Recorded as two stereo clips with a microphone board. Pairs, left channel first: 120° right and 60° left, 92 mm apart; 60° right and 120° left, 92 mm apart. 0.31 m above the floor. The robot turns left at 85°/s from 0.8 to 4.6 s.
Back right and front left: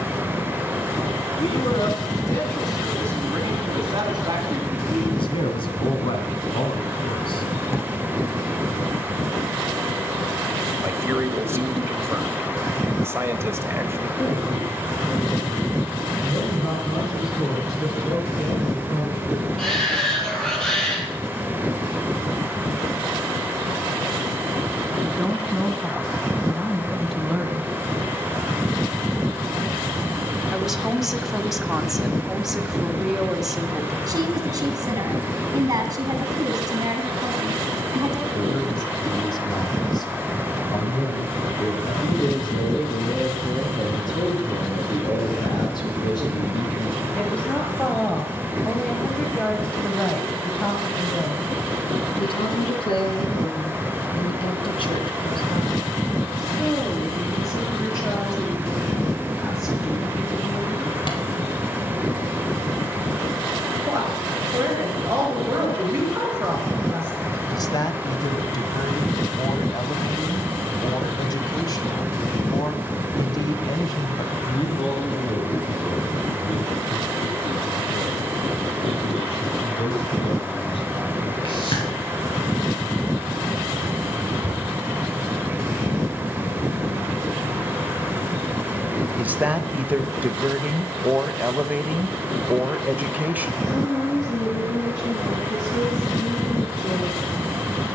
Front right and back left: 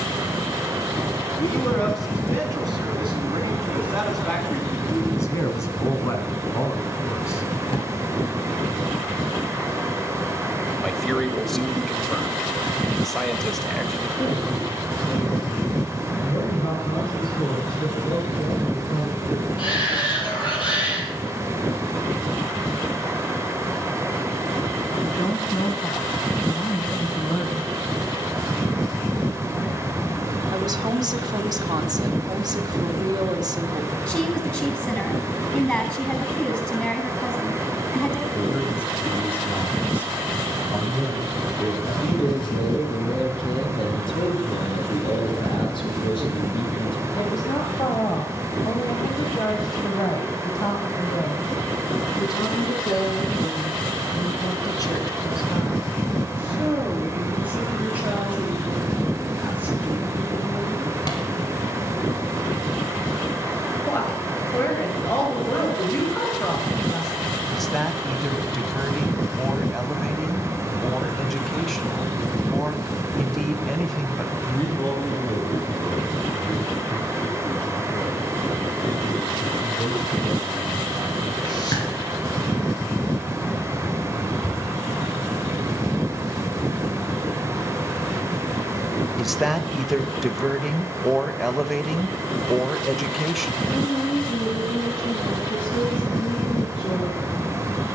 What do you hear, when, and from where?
1.4 s a man speaking: 95° right, 3.5 m; by 5.0 s 10° right, 3.5 m
5.2 s a man speaking: 115° right, 2 m
7.7 s a drawer: 60° right, 1.4 m
10.8 s a man speaking: 25° left, 1.2 m
14.2 s a man speaking: 70° right, 4 m
19.6 s a shout: 40° right, 8 m
24.9 s a woman speaking: 30° right, 2.0 m
30.5 s a woman speaking: 145° left, 1.5 m
34.1 s a woman speaking: 15° left, 3.5 m
38.3 s a man speaking: 120° right, 1.9 m
41.9 s a man speaking: 80° right, 4 m
47.2 s a woman speaking: 45° right, 1.8 m
52.2 s a woman speaking: 105° right, 3.5 m
56.4 s a woman speaking: 170° right, 6.5 m
61.1 s a clap: 95° right, 2.5 m
63.9 s a woman speaking: straight ahead, 6 m
67.5 s a woman speaking: 145° right, 1.8 m
74.5 s a man speaking: 120° right, 4.5 m
81.5 s a whoosh: 100° right, 5.5 m
84.4 s a cupboard door: 5° left, 5.5 m
89.2 s a woman speaking: 40° left, 0.9 m
93.6 s a woman speaking: 75° right, 6 m